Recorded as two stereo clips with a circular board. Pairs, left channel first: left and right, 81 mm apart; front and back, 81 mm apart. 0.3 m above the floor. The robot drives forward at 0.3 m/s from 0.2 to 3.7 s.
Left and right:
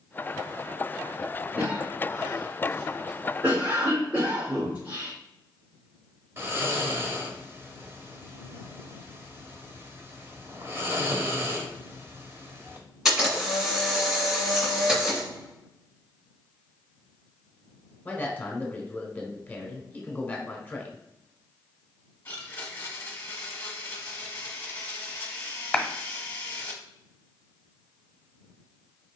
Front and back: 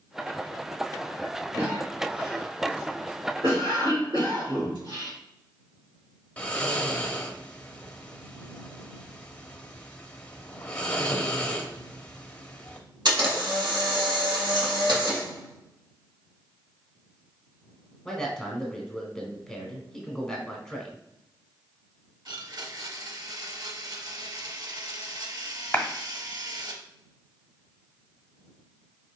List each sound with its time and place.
1.6 s a cough: 135° right, 2.5 m; by 5.2 s 145° right, 3 m
6.4 s snoring: 60° right, 0.8 m
13.1 s a camera shutter: 170° right, 2 m
18.1 s a man speaking: 70° left, 1.1 m
22.2 s a blender: 155° left, 0.9 m
25.7 s a clap: 20° left, 0.9 m